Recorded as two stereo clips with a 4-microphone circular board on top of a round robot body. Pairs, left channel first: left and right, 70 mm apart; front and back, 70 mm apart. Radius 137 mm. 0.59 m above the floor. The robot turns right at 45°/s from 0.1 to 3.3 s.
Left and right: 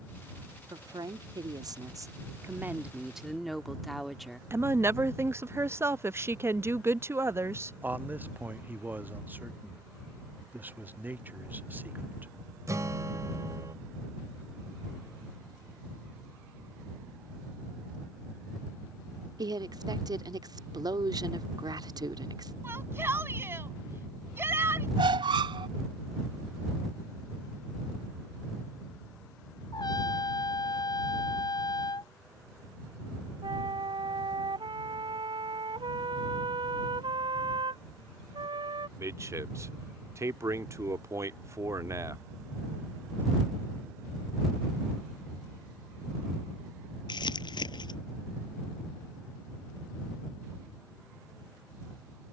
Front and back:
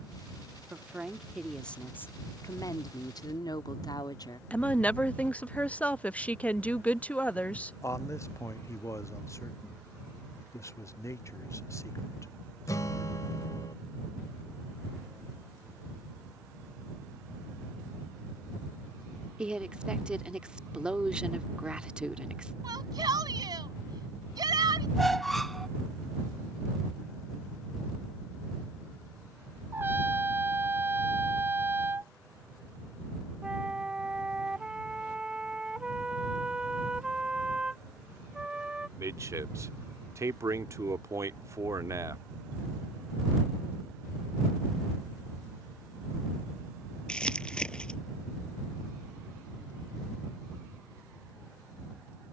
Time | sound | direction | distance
0.7 | a woman speaking | 115° right | ?
4.5 | a woman speaking | 60° right | ?
7.8 | a man speaking | 30° right | ?
12.7 | a guitar | 45° right | ?
19.4 | a woman speaking | 100° right | ?
22.6 | a shout | 150° right | ?
25.0 | a squeak | 85° right | ?
29.7 | a trumpet | 120° left | ?
33.4 | a flute | 100° right | ?
39.0 | a man speaking | 135° right | ?
47.1 | crumpling | 80° left | ?